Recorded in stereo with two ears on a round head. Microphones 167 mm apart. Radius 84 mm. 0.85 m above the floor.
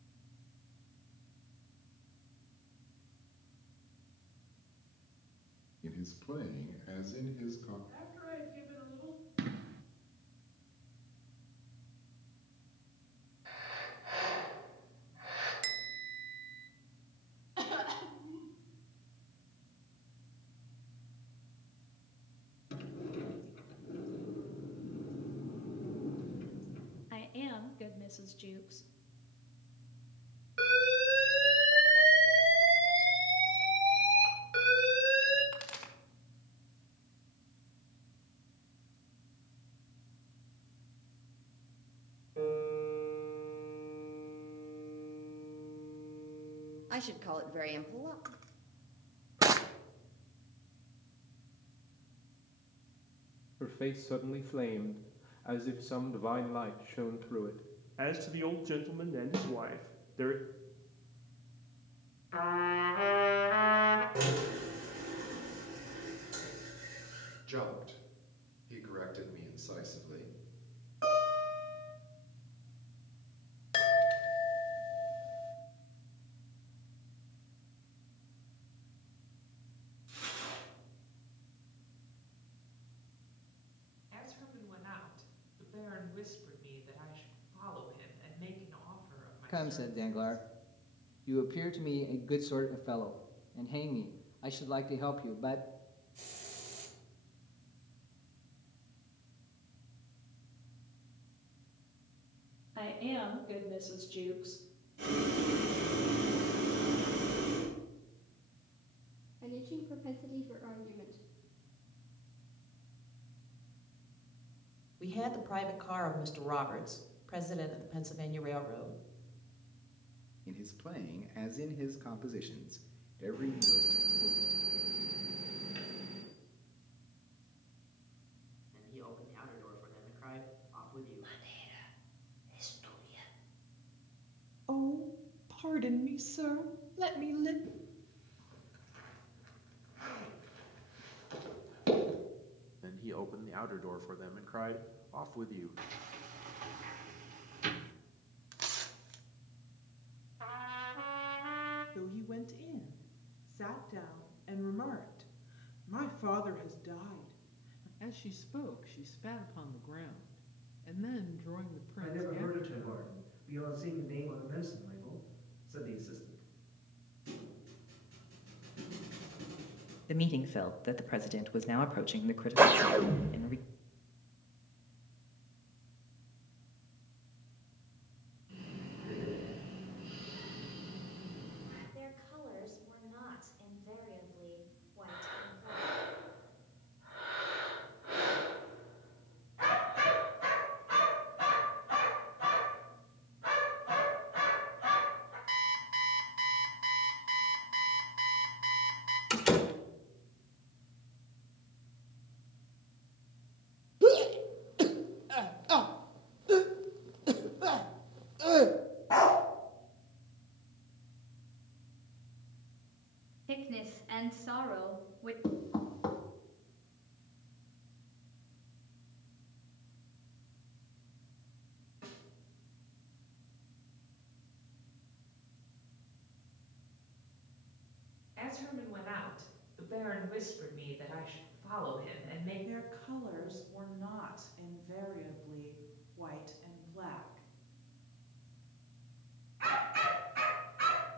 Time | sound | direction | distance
5.8 | a man speaking | 5° left (ahead or behind) | 1.1 m
7.9 | a woman speaking | 55° right (ahead or behind) | 6.5 m
9.4 | an explosion | 55° right (ahead or behind) | 0.6 m
13.4 | breathing | 30° right (ahead or behind) | 3.5 m
15.6 | a bell | 60° right (ahead or behind) | 0.6 m
17.6 | a cough | 25° right (ahead or behind) | 2 m
22.7 | a sliding door | 50° left (ahead or behind) | 1.8 m
27.1 | a woman speaking | 35° left (ahead or behind) | 0.7 m
30.6 | an alarm | 65° right (ahead or behind) | 4 m
35.5 | a pop | 5° left (ahead or behind) | 1.8 m
42.4 | a piano | 50° right (ahead or behind) | 3.5 m
46.9 | a woman speaking | 40° right (ahead or behind) | 0.9 m
48.2 | crushing | 20° right (ahead or behind) | 0.5 m
53.6 | a man speaking | 10° left (ahead or behind) | 0.6 m
58.0 | a man speaking | 20° right (ahead or behind) | 0.8 m
59.3 | a snare drum | 30° right (ahead or behind) | 1.1 m
62.3 | a trumpet | 50° left (ahead or behind) | 1.9 m
64.2 | a drill | 50° right (ahead or behind) | 4 m
67.5 | a man speaking | 75° right (ahead or behind) | 3.5 m
71.0 | a guitar | 85° right | 5 m
73.7 | a chime | 30° left (ahead or behind) | 2 m
80.1 | crumpling | 70° right (ahead or behind) | 4.5 m
84.1 | a woman speaking | 30° right (ahead or behind) | 3.5 m
89.5 | a man speaking | 25° left (ahead or behind) | 0.7 m
96.2 | a hiss | 40° right (ahead or behind) | 1.9 m
102.8 | a woman speaking | 25° right (ahead or behind) | 2 m
105.0 | boiling | 65° right (ahead or behind) | 3.5 m
109.4 | a woman speaking | 20° right (ahead or behind) | 1.5 m
115.0 | a woman speaking | 5° left (ahead or behind) | 1.7 m
120.5 | a man speaking | 5° right (ahead or behind) | 1.0 m
123.3 | a chime | 35° right (ahead or behind) | 3.5 m
128.7 | a man speaking | 10° right (ahead or behind) | 3.5 m
131.2 | whispering | 50° right (ahead or behind) | 5 m
134.7 | a woman speaking | 35° right (ahead or behind) | 1.1 m
137.6 | a zipper | 90° right | 3 m
142.8 | a man speaking | 20° right (ahead or behind) | 0.7 m
145.8 | a sliding door | 45° right (ahead or behind) | 0.6 m
148.5 | tearing paper | 65° right (ahead or behind) | 0.8 m
150.4 | a trumpet | 25° right (ahead or behind) | 1.3 m
151.9 | a woman speaking | 60° left (ahead or behind) | 0.8 m
158.0 | a woman speaking | 35° left (ahead or behind) | 0.6 m
162.0 | a man speaking | 55° right (ahead or behind) | 6.5 m
167.2 | a thud | 85° right | 7 m
170.1 | a man speaking | 40° left (ahead or behind) | 0.7 m
172.6 | a whoosh | 10° right (ahead or behind) | 0.7 m
178.5 | breathing | 75° right (ahead or behind) | 4.5 m
181.9 | a woman speaking | 30° right (ahead or behind) | 3 m
185.1 | breathing | 85° right | 3 m
189.6 | a dog barking | 75° right (ahead or behind) | 7 m
195.5 | an alarm clock | 50° right (ahead or behind) | 1.8 m
199.3 | a door slam | centre (ahead or behind) | 1.5 m
204.0 | a shout | 25° right (ahead or behind) | 0.6 m
209.1 | a dog barking | 20° left (ahead or behind) | 2 m
213.5 | a woman speaking | 65° right (ahead or behind) | 1.8 m
215.4 | knocking | 25° left (ahead or behind) | 1.1 m
222.0 | a snare drum | 50° right (ahead or behind) | 3 m
228.4 | a woman speaking | 60° right (ahead or behind) | 4 m
232.7 | a woman speaking | 70° right (ahead or behind) | 1.3 m
239.6 | a dog barking | 55° right (ahead or behind) | 3 m